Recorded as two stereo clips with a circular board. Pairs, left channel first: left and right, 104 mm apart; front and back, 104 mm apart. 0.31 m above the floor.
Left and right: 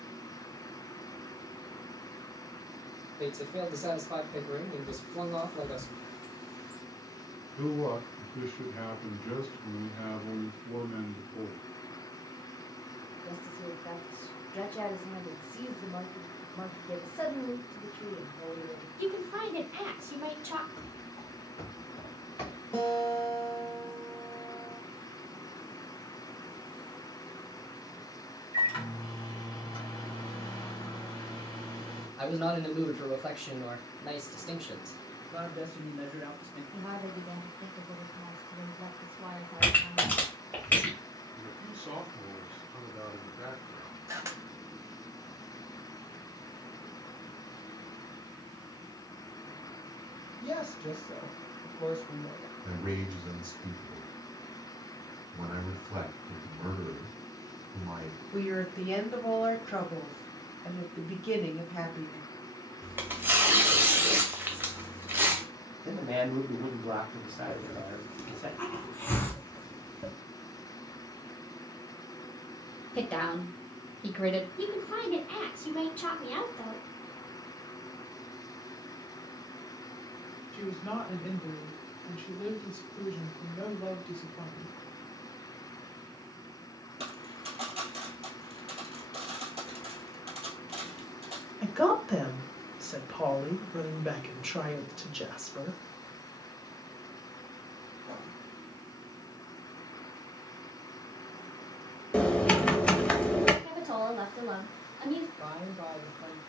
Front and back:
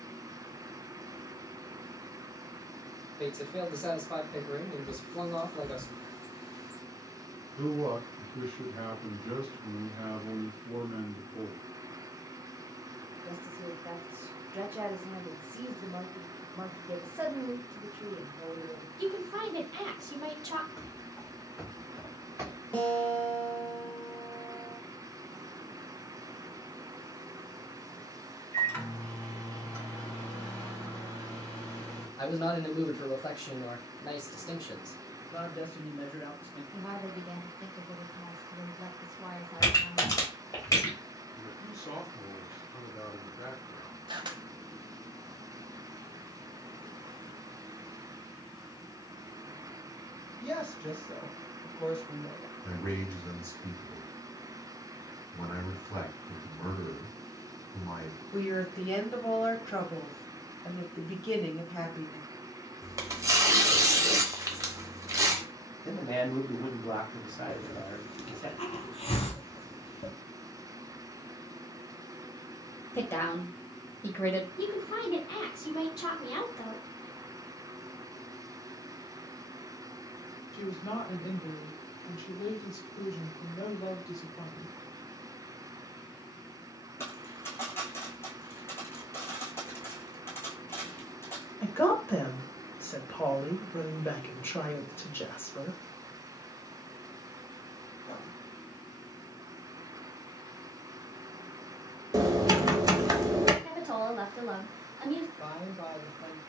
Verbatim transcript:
Pizza failed to satisfy Pickering and was flung off like a... Good luck if this should happen just when we have only four men to pull. Just as he was about to stretch out his hand and seize the monkey, Monkey gave a sudden leap to the tree and pulled it in. You can find an axe. You might chop... I was not in the mood for reflection or nice distinctions. God destiny measured out distinction. He hardly began to think of what had passed when he left the squire's house behind him. And a few sophomores hung about in the background. Yes, just so. Of course we know that. My rage is unspeakable. When I reflect that the murderer, whom I... We are at the end of all our troubles, and at the beginning of happiness. Then the man moved a wooden block to the side of the car and said... Get down, he gritted. You can find an axe. You might chop me out, though. She was not an invalid, and she lived in seclusion from no love disappointment. I got them, said Polly, running back in triumph to Jasper. Capitola left alone, amused by and by the fight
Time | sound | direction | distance
3.2 | a man speaking | 75° right | 1.3 m
4.8 | a bird | 25° right | 1.3 m
7.6 | a man speaking | 145° left | 1.8 m
13.2 | a woman speaking | 140° left | 1.0 m
19.0 | a woman speaking | 145° right | 1.3 m
20.8 | running footsteps | 55° left | 1.2 m
22.7 | a guitar | 60° left | 1.2 m
28.5 | a microwave | 65° left | 1.7 m
32.2 | a man speaking | 10° right | 1.6 m
35.3 | a man speaking | 45° right | 0.9 m
36.7 | a woman speaking | 100° right | 0.9 m
39.6 | a pop | 25° left | 1.1 m
41.4 | a man speaking | 25° right | 1.4 m
44.1 | a camera shutter | 145° right | 0.5 m
50.4 | a woman speaking | 75° left | 2 m
52.6 | a man speaking | 60° right | 2 m
58.3 | a woman speaking | 45° left | 1.4 m
62.8 | tearing paper | 145° right | 0.7 m
65.8 | a man speaking | 25° right | 1.8 m
67.5 | a hiss | 20° left | 0.7 m
72.9 | a woman speaking | 30° left | 1.0 m
74.6 | a woman speaking | 20° left | 1.2 m
80.5 | a woman speaking | 15° left | 1.2 m
87.0 | a dropped coin | 70° right | 1.2 m
91.6 | a woman speaking | 10° right | 0.9 m
98.0 | writing | 35° right | 1.9 m
102.1 | typing on a keyboard | 165° left | 0.6 m
103.6 | a woman speaking | 105° right | 1.4 m
105.4 | a woman speaking | 50° right | 1.1 m